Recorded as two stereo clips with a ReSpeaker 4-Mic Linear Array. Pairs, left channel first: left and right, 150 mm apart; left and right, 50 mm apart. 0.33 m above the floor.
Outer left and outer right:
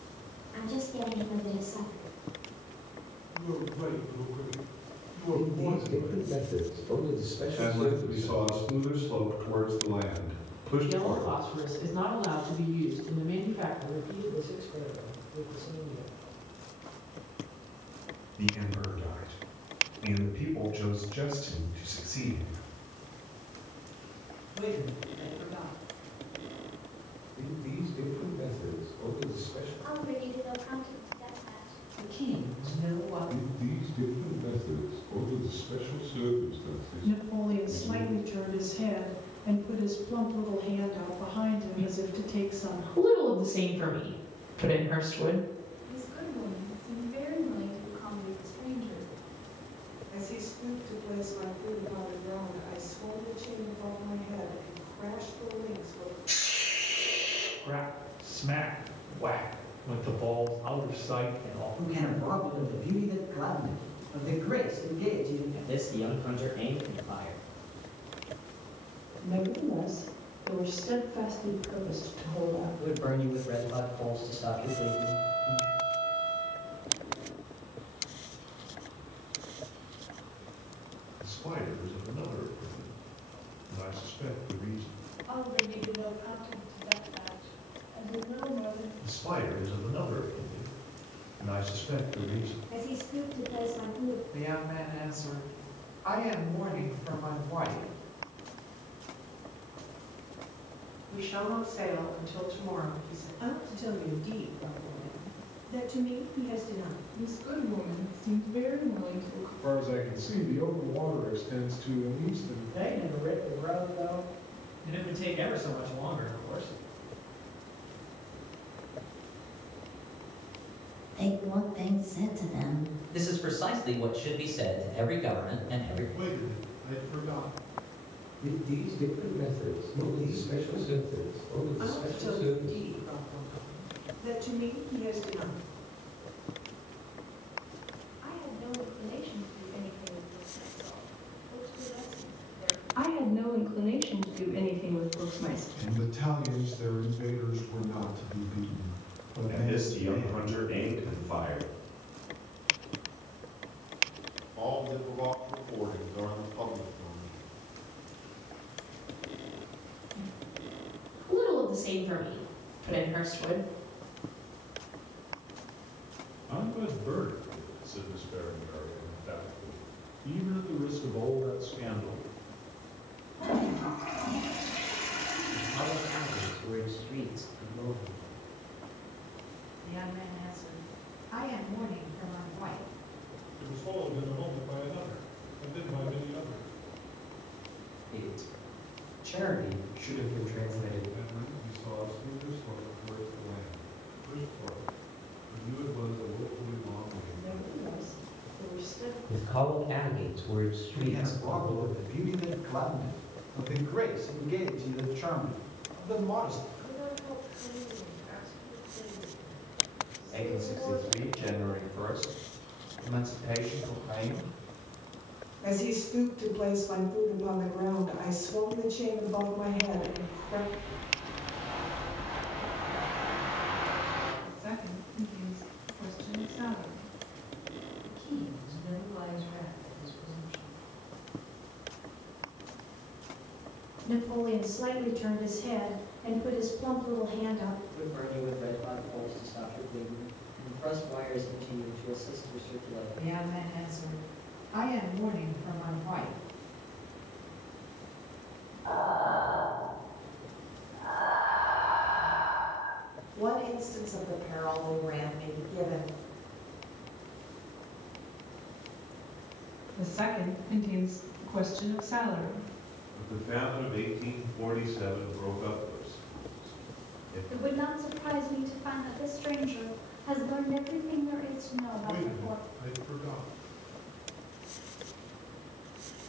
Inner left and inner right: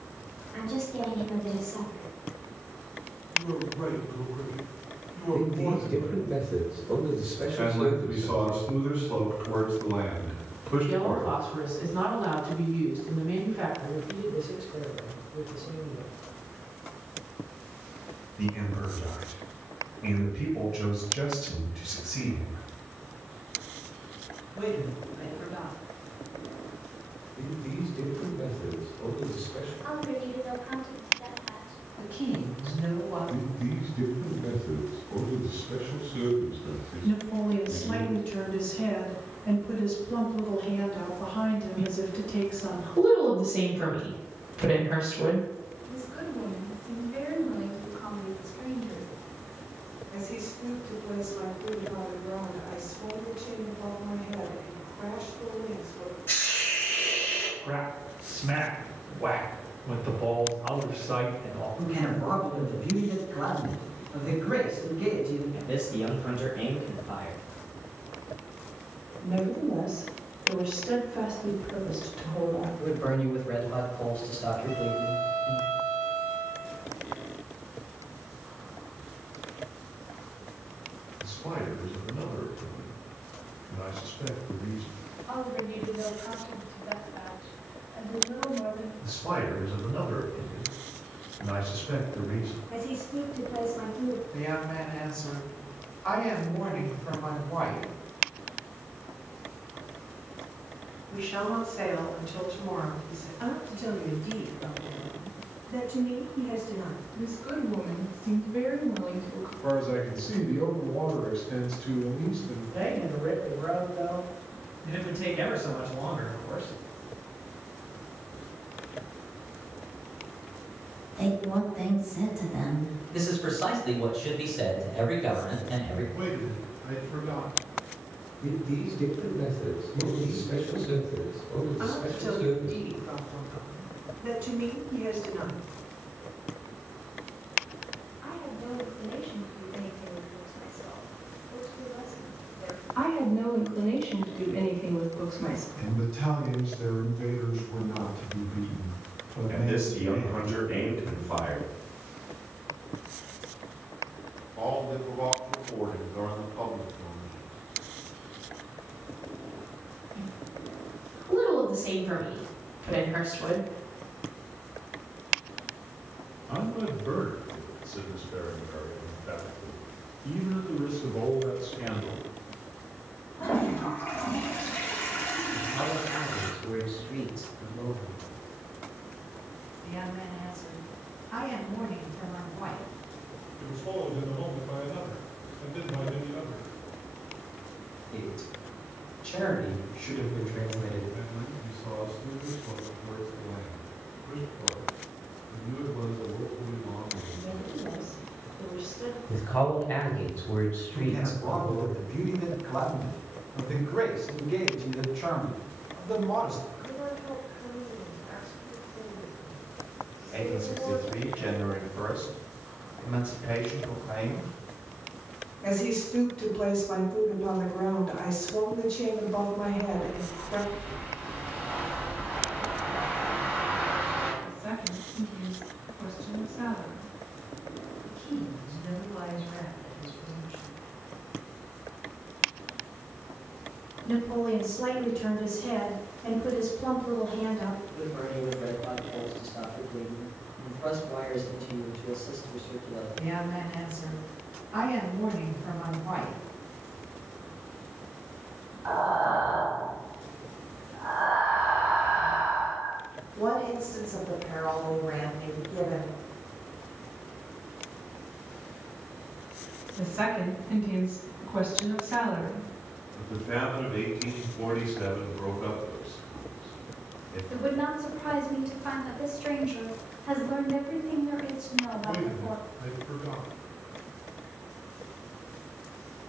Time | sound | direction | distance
0.5 | a woman speaking | 15° left (ahead or behind) | 1.2 m
3.3 | a man speaking | 30° left (ahead or behind) | 1.2 m
5.3 | a man speaking | 25° right (ahead or behind) | 1.2 m
7.6 | a man speaking | 35° right (ahead or behind) | 1.3 m
10.8 | a woman speaking | 35° right (ahead or behind) | 1.9 m
13.8 | a man speaking | 15° right (ahead or behind) | 1.0 m
18.4 | a man speaking | 10° right (ahead or behind) | 1.0 m
24.5 | a man speaking | 20° right (ahead or behind) | 1.1 m
27.4 | a man speaking | 20° left (ahead or behind) | 1.4 m
29.8 | a woman speaking | 5° right (ahead or behind) | 1.0 m
32.0 | a woman speaking | 45° right (ahead or behind) | 2.0 m
33.3 | a man speaking | 50° right (ahead or behind) | 1.6 m
37.0 | a woman speaking | 20° left (ahead or behind) | 1.2 m
41.8 | a woman speaking | 25° right (ahead or behind) | 1.1 m
45.9 | a woman speaking | centre (ahead or behind) | 1.6 m
50.1 | a woman speaking | 15° right (ahead or behind) | 1.0 m
56.3 | a hiss | 45° left (ahead or behind) | 0.8 m
57.6 | a man speaking | 35° right (ahead or behind) | 1.0 m
61.8 | a man speaking | 30° right (ahead or behind) | 1.8 m
65.5 | a man speaking | 35° right (ahead or behind) | 1.4 m
69.2 | a woman speaking | 20° right (ahead or behind) | 1.1 m
72.8 | a man speaking | 30° left (ahead or behind) | 1.1 m
74.7 | a violin | 15° right (ahead or behind) | 1.3 m
81.2 | a man speaking | 15° right (ahead or behind) | 1.4 m
85.3 | a woman speaking | 40° right (ahead or behind) | 1.4 m
89.0 | a man speaking | 20° right (ahead or behind) | 1.0 m
92.7 | a woman speaking | 25° right (ahead or behind) | 1.9 m
94.3 | a woman speaking | 20° left (ahead or behind) | 1.0 m
101.1 | a woman speaking | 10° left (ahead or behind) | 2.0 m
103.4 | a woman speaking | 50° right (ahead or behind) | 1.8 m
107.2 | a woman speaking | 40° right (ahead or behind) | 1.3 m
109.6 | a man speaking | 15° left (ahead or behind) | 1.0 m
112.7 | a man speaking | 30° right (ahead or behind) | 1.6 m
114.8 | a man speaking | 55° right (ahead or behind) | 1.6 m
121.2 | a woman speaking | 20° right (ahead or behind) | 1.9 m
123.1 | a man speaking | centre (ahead or behind) | 1.0 m
126.1 | a man speaking | 50° right (ahead or behind) | 1.6 m
128.4 | a man speaking | 10° left (ahead or behind) | 1.0 m
129.9 | a man speaking | 15° right (ahead or behind) | 0.9 m
131.8 | a woman speaking | 45° right (ahead or behind) | 1.9 m
138.2 | a woman speaking | 10° left (ahead or behind) | 1.4 m
142.9 | a woman speaking | centre (ahead or behind) | 1.3 m
145.8 | a man speaking | centre (ahead or behind) | 1.4 m
149.5 | a man speaking | 40° right (ahead or behind) | 1.5 m
154.6 | a man speaking | 35° right (ahead or behind) | 1.5 m
160.2 | a woman speaking | 45° right (ahead or behind) | 1.9 m
166.5 | a man speaking | 25° right (ahead or behind) | 1.4 m
173.4 | a toilet flushing | 40° left (ahead or behind) | 0.5 m
175.5 | a man speaking | 20° left (ahead or behind) | 0.8 m
179.8 | a woman speaking | 20° left (ahead or behind) | 2.0 m
183.6 | a man speaking | 10° left (ahead or behind) | 0.9 m
188.1 | a man speaking | 20° left (ahead or behind) | 0.9 m
191.1 | a man speaking | 10° right (ahead or behind) | 1.5 m
197.3 | a woman speaking | 25° right (ahead or behind) | 0.9 m
199.3 | a man speaking | 40° left (ahead or behind) | 1.1 m
200.9 | a man speaking | centre (ahead or behind) | 0.9 m
206.7 | a woman speaking | 5° right (ahead or behind) | 0.8 m
210.3 | a man speaking | 35° right (ahead or behind) | 0.9 m
215.6 | a woman speaking | 20° left (ahead or behind) | 0.9 m
219.6 | a bird | 20° right (ahead or behind) | 1.9 m
224.4 | a woman speaking | 10° right (ahead or behind) | 1.4 m
228.1 | a woman speaking | 30° left (ahead or behind) | 1.5 m
234.1 | a woman speaking | 15° left (ahead or behind) | 1.1 m
237.9 | a man speaking | 15° left (ahead or behind) | 1.7 m
243.2 | a woman speaking | 45° right (ahead or behind) | 2.0 m
248.8 | breathing | 60° right (ahead or behind) | 0.8 m
253.4 | a woman speaking | 25° left (ahead or behind) | 1.7 m
260.0 | a woman speaking | 30° right (ahead or behind) | 1.9 m
263.2 | a man speaking | 25° left (ahead or behind) | 0.9 m
267.5 | a woman speaking | 20° right (ahead or behind) | 0.9 m
272.0 | a man speaking | 15° right (ahead or behind) | 1.6 m